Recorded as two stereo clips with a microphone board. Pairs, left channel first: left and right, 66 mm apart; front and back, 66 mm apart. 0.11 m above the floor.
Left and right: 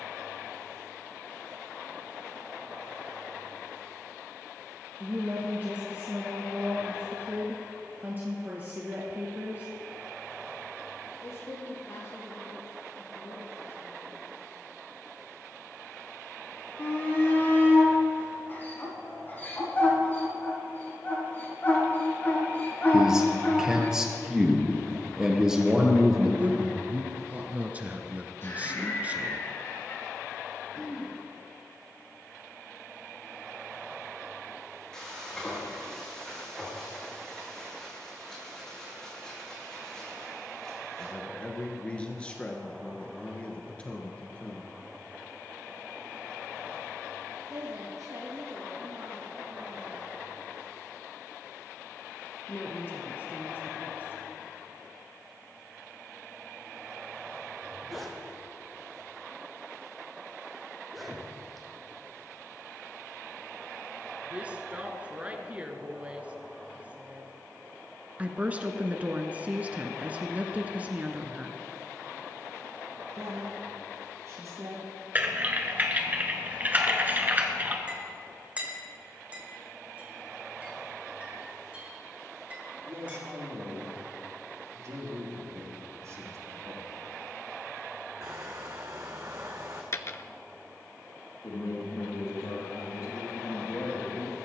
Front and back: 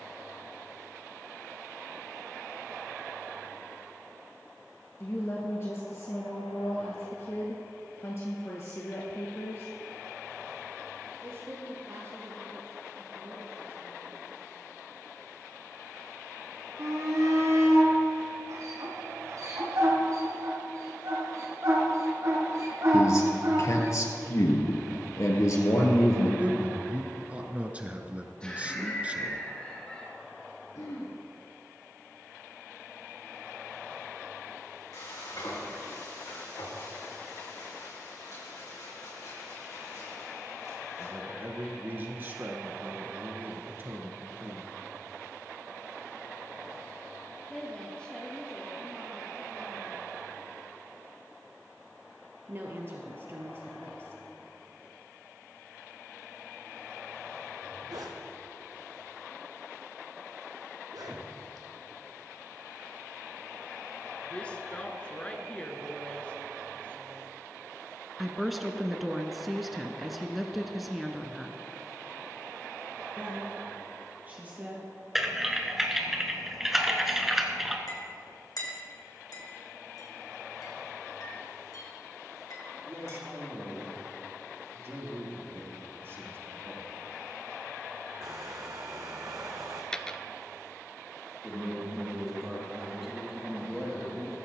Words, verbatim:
You let me just snowball, asked the kid, hunting for his cigarette papers. This would be faster than it is if you were His cat's few and his one movement. You ought not to have left me sleep so. I have every reason to strike upon the Army of the Potomac before me. No intervals during techniques. This stops right here, boys, he said. I burst open the door and seized him as he lifted his hand on her. Dad, she said. Yes, I know. Delivery delayed since I got here. It made one of those dark times look even brighter, didn't it?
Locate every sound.
5.0 s a woman speaking: 35° right, 1.8 m
11.2 s a woman speaking: 135° left, 5.5 m
16.8 s a shout: 145° left, 6 m
22.9 s a man speaking: 10° right, 2.5 m
26.4 s a man speaking: 130° right, 1.3 m
28.4 s laughter: 70° left, 2.5 m
30.8 s throat clearing: 15° left, 2.5 m
34.9 s frying: 10° left, 5 m
41.0 s a man speaking: 150° left, 2 m
47.5 s a woman speaking: 70° right, 2 m
52.5 s a woman speaking: 135° left, 2 m
57.5 s a zipper: straight behind, 2.5 m
64.3 s a woman speaking: 50° right, 1.5 m
68.2 s a woman speaking: 90° right, 1.1 m
73.2 s a woman speaking: 115° right, 3.5 m
75.2 s typing on a keyboard: 100° right, 1.4 m
77.9 s a clink: 20° right, 3.5 m
82.9 s a man speaking: 125° right, 5.5 m
88.2 s crushing: 135° right, 1.8 m
89.9 s a dropped coin: 75° left, 0.6 m
91.4 s a man speaking: 95° left, 4 m